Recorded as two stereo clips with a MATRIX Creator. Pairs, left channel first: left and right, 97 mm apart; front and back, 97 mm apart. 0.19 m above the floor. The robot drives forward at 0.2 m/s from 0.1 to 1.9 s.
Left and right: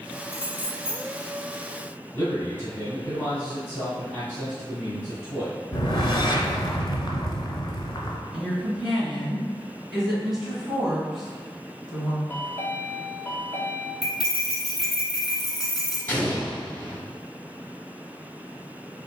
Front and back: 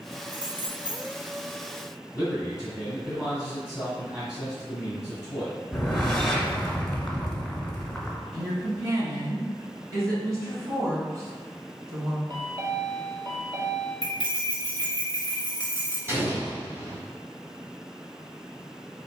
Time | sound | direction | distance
0.3 | keys jangling | 150° left | 1.8 m
2.1 | a man speaking | 110° left | 1.4 m
5.7 | a whoosh | 85° left | 0.7 m
8.3 | a woman speaking | 170° right | 1.9 m
12.3 | a chime | 150° left | 0.8 m
14.0 | cutlery clinking | 175° right | 1.2 m
16.1 | an explosion | 140° left | 1.1 m